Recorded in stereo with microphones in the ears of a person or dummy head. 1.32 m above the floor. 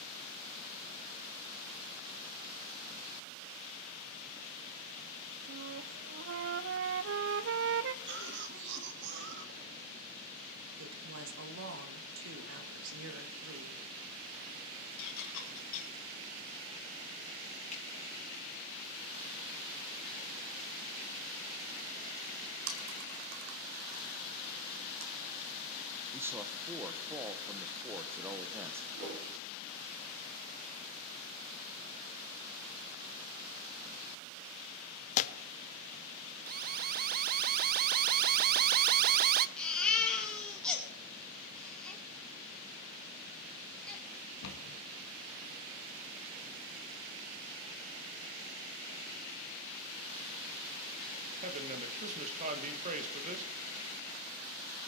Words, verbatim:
We saw four fall from the porch at all events. Heaven and the Christmas time be praised for this.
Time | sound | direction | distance
5.5 | a flute | 60° right (ahead or behind) | 0.5 m
8.1 | a cough | 65° right (ahead or behind) | 2.0 m
10.8 | a woman speaking | 70° right (ahead or behind) | 2 m
15.0 | dishes clattering | 70° left (ahead or behind) | 4.5 m
17.7 | a finger snap | 45° left (ahead or behind) | 3 m
22.7 | chewing | 75° right (ahead or behind) | 1.9 m
26.1 | a man speaking | 10° right (ahead or behind) | 1.1 m
28.9 | a whoosh | 75° right (ahead or behind) | 5.5 m
35.2 | tearing paper | 45° left (ahead or behind) | 0.7 m
36.5 | an alarm | 50° right (ahead or behind) | 0.5 m
39.6 | a baby crying | 5° left (ahead or behind) | 2 m
44.4 | a cupboard door | 75° left (ahead or behind) | 2.5 m
51.4 | a man speaking | 40° right (ahead or behind) | 1.6 m